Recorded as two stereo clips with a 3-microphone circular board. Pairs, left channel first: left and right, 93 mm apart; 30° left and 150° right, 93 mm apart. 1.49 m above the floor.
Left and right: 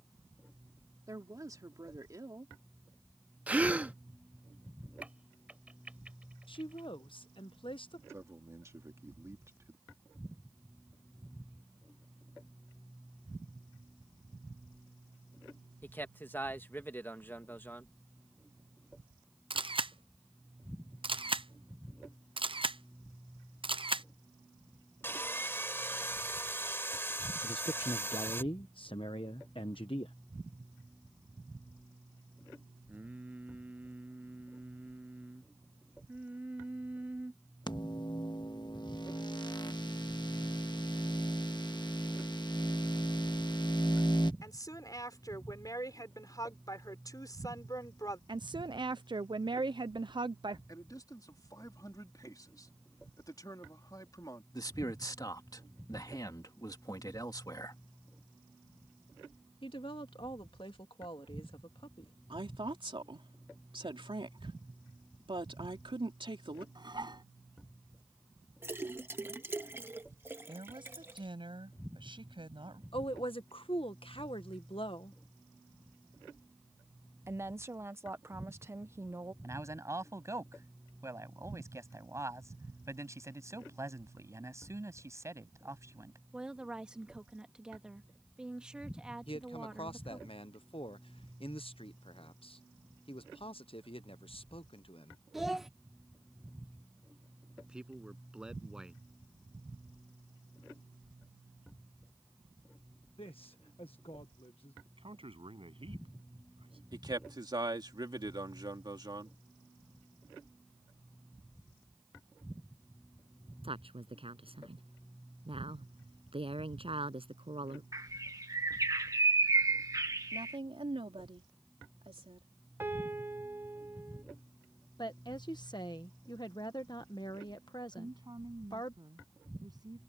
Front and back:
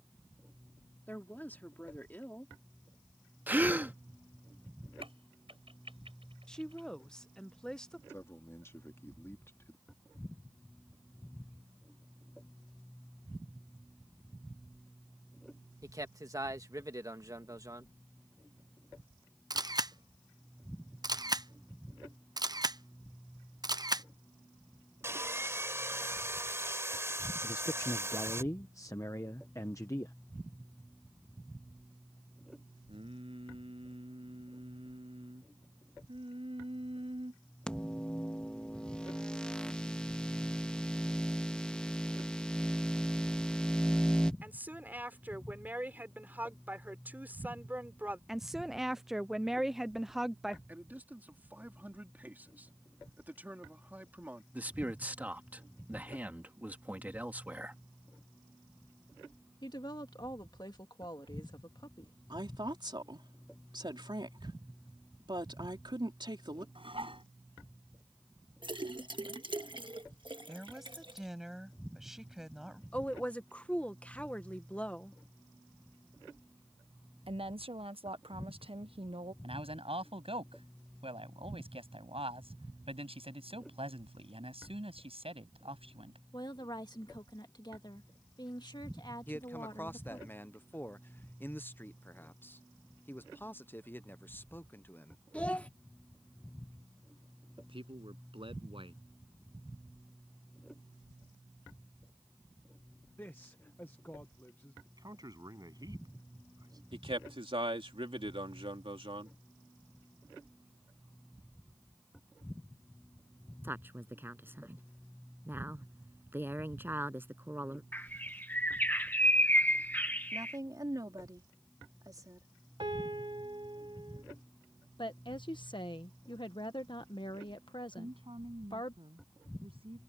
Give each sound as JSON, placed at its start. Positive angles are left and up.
{"t": 1.1, "sound": "a woman speaking", "azimuth_deg": -40}
{"t": 3.5, "sound": "a gasp", "azimuth_deg": -125}
{"t": 5.0, "sound": "a crack", "azimuth_deg": -165}
{"t": 6.5, "sound": "a woman speaking", "azimuth_deg": 110}
{"t": 8.1, "sound": "a man speaking", "azimuth_deg": -30}
{"t": 15.8, "sound": "a man speaking", "azimuth_deg": 160}
{"t": 19.5, "sound": "a camera shutter", "azimuth_deg": -105}
{"t": 25.0, "sound": "sawing", "azimuth_deg": 150}
{"t": 27.4, "sound": "a man speaking", "azimuth_deg": 85}
{"t": 32.9, "sound": "singing", "azimuth_deg": -165}
{"t": 37.7, "sound": "a microwave", "azimuth_deg": 110}
{"t": 44.4, "sound": "a woman speaking", "azimuth_deg": 140}
{"t": 48.3, "sound": "a woman speaking", "azimuth_deg": -65}
{"t": 50.7, "sound": "a man speaking", "azimuth_deg": 140}
{"t": 54.5, "sound": "a man speaking", "azimuth_deg": 140}
{"t": 59.6, "sound": "a woman speaking", "azimuth_deg": 70}
{"t": 62.3, "sound": "a woman speaking", "azimuth_deg": -115}
{"t": 66.8, "sound": "dishes clattering", "azimuth_deg": -130}
{"t": 68.6, "sound": "a splash", "azimuth_deg": -150}
{"t": 70.5, "sound": "a woman speaking", "azimuth_deg": -65}
{"t": 72.9, "sound": "a woman speaking", "azimuth_deg": 105}
{"t": 77.3, "sound": "a woman speaking", "azimuth_deg": -150}
{"t": 79.4, "sound": "a man speaking", "azimuth_deg": -150}
{"t": 86.3, "sound": "a woman speaking", "azimuth_deg": -10}
{"t": 89.3, "sound": "a man speaking", "azimuth_deg": 100}
{"t": 95.3, "sound": "a child speaking", "azimuth_deg": -10}
{"t": 97.6, "sound": "a man speaking", "azimuth_deg": -170}
{"t": 103.2, "sound": "a man speaking", "azimuth_deg": 95}
{"t": 104.8, "sound": "a man speaking", "azimuth_deg": -105}
{"t": 106.9, "sound": "a man speaking", "azimuth_deg": -130}
{"t": 113.6, "sound": "a woman speaking", "azimuth_deg": -80}
{"t": 117.9, "sound": "a bird", "azimuth_deg": -40}
{"t": 120.3, "sound": "a woman speaking", "azimuth_deg": -100}
{"t": 122.8, "sound": "a piano", "azimuth_deg": -150}
{"t": 125.0, "sound": "a woman speaking", "azimuth_deg": 55}
{"t": 128.0, "sound": "a woman speaking", "azimuth_deg": -135}